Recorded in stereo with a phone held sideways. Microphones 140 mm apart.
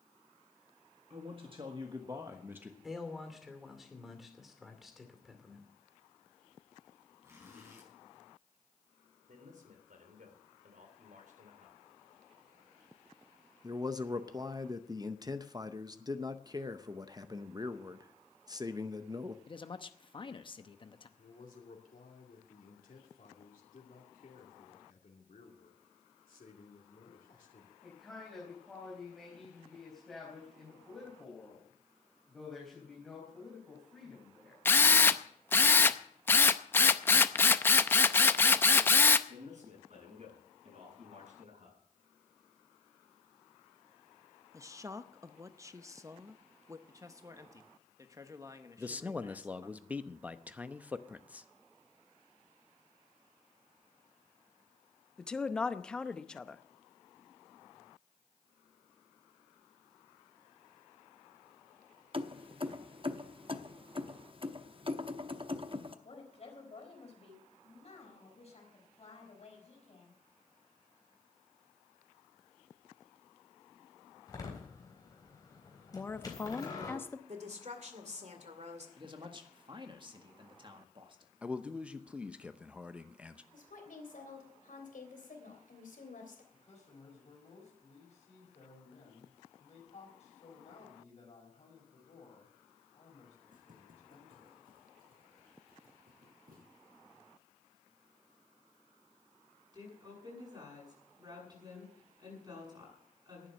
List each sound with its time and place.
1.1 s a man speaking: 45° right (ahead or behind), 1.8 m; by 2.7 s 10° right (ahead or behind), 1.0 m
2.8 s a man speaking: centre (ahead or behind), 2.5 m
7.2 s a zipper: 20° right (ahead or behind), 5.5 m
9.3 s a man speaking: 70° right (ahead or behind), 3.5 m
13.6 s a man speaking: 30° right (ahead or behind), 0.6 m
19.5 s a man speaking: 35° left (ahead or behind), 0.8 m
21.2 s a man speaking: 70° left (ahead or behind), 2.5 m
27.8 s a man speaking: centre (ahead or behind), 4 m
34.6 s a drill: 15° left (ahead or behind), 0.6 m
39.3 s a man speaking: 55° right (ahead or behind), 7.5 m
44.5 s a woman speaking: 20° right (ahead or behind), 0.8 m
46.9 s a man speaking: 25° right (ahead or behind), 1.2 m
48.8 s a man speaking: 10° right (ahead or behind), 0.7 m
55.2 s a woman speaking: 5° left (ahead or behind), 0.8 m
62.1 s keys jangling: 40° right (ahead or behind), 0.7 m
66.0 s a woman speaking: 45° left (ahead or behind), 4.5 m
67.6 s a woman speaking: 50° left (ahead or behind), 5 m
74.3 s a door slam: 25° left (ahead or behind), 3.5 m
75.9 s a woman speaking: 15° left (ahead or behind), 0.8 m
77.3 s a woman speaking: 55° right (ahead or behind), 2 m
79.0 s a man speaking: 35° right (ahead or behind), 1.6 m
81.4 s a man speaking: 10° right (ahead or behind), 0.8 m
83.5 s a woman speaking: 70° left (ahead or behind), 3 m
86.5 s a man speaking: 45° left (ahead or behind), 5 m
93.5 s footsteps: 65° right (ahead or behind), 4 m; by 96.6 s 80° right, 6 m
99.7 s a woman speaking: 30° right (ahead or behind), 6.5 m